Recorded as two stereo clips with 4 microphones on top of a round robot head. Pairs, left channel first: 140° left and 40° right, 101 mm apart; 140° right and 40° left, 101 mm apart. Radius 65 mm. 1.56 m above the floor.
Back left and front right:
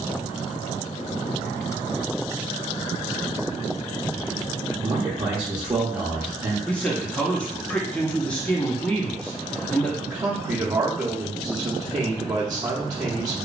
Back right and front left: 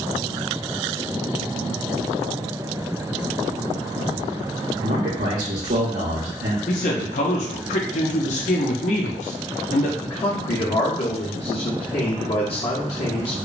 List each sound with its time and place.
4.8 s a man speaking: 25° left, 0.7 m
6.7 s a man speaking: 140° right, 0.5 m
10.0 s a man speaking: 105° right, 0.6 m